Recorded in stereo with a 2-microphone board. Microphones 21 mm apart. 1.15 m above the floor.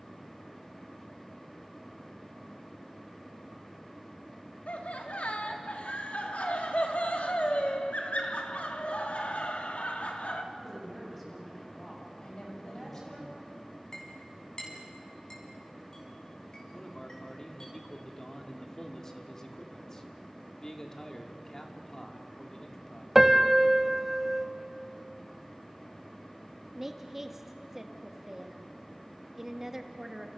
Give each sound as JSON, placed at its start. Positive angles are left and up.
{"t": 4.7, "sound": "laughter", "side_deg": 80, "distance_m": 3.0}
{"t": 10.5, "sound": "a woman speaking", "side_deg": 5, "distance_m": 9.0}
{"t": 12.2, "sound": "a woman speaking", "side_deg": 40, "distance_m": 6.5}
{"t": 13.9, "sound": "a clink", "side_deg": 30, "distance_m": 6.5}
{"t": 16.7, "sound": "a man speaking", "side_deg": 25, "distance_m": 2.5}
{"t": 23.1, "sound": "a piano", "side_deg": -15, "distance_m": 1.0}
{"t": 26.8, "sound": "a woman speaking", "side_deg": -15, "distance_m": 1.4}